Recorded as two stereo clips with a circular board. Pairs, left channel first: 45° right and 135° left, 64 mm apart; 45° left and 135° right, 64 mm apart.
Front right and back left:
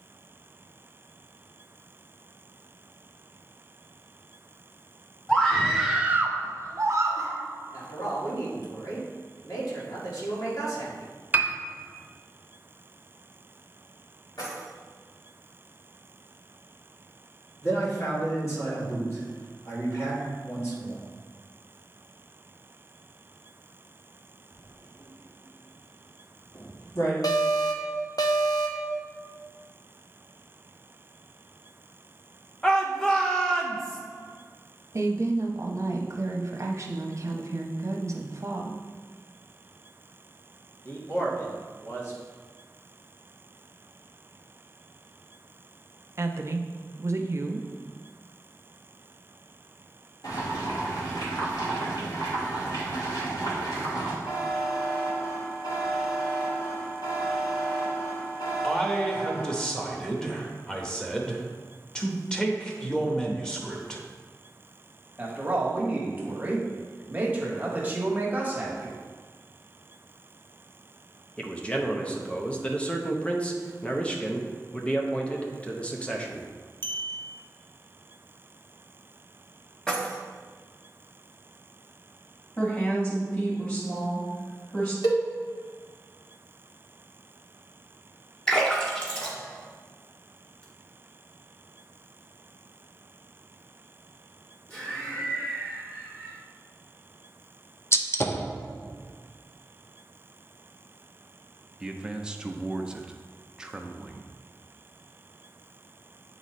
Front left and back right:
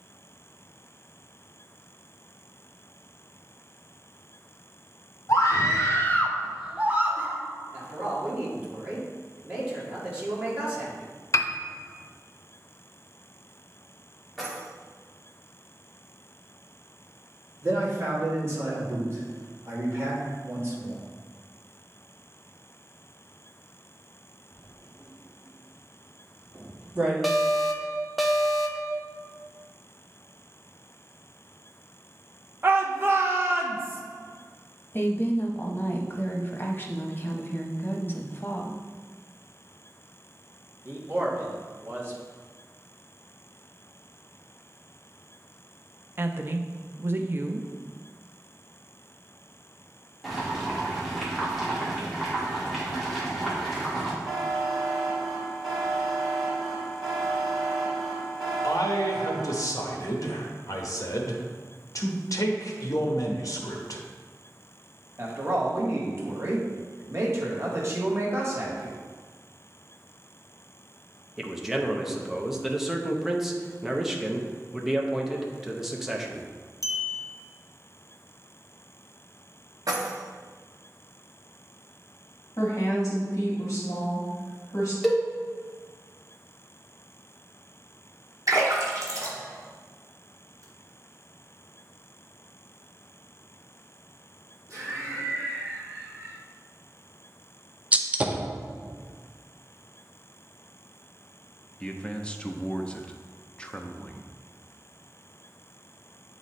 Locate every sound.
5.3 s a scream: 30° left, 1.1 m; by 7.3 s 175° left, 1.3 m
7.7 s a man speaking: 65° right, 2 m
11.3 s a piano: 75° left, 0.7 m
14.4 s keys jangling: 45° right, 1.8 m
17.6 s a man speaking: 90° right, 2.5 m
24.5 s writing: 65° right, 1.6 m
27.2 s an alarm: 45° right, 0.6 m
32.6 s a shout: 120° right, 0.6 m
34.9 s a woman speaking: 100° left, 0.8 m
40.9 s a man speaking: 85° right, 1.5 m
46.2 s a woman speaking: 175° left, 0.5 m
50.2 s boiling: 45° right, 1.7 m
54.2 s a buzzer: 50° right, 2.5 m
58.6 s a man speaking: 30° left, 1.1 m
65.2 s a man speaking: 165° right, 1.4 m
71.4 s a man speaking: 60° right, 0.7 m
76.8 s a clink: 10° left, 0.7 m
79.9 s keys jangling: 120° right, 1.0 m
82.6 s a woman speaking: 15° left, 2 m
85.0 s a cowbell: 45° right, 1.5 m
88.5 s a splash: 120° right, 1.8 m
94.7 s laughter: 85° right, 3 m
97.9 s a gunshot: 75° right, 0.5 m
101.8 s a man speaking: 85° left, 0.5 m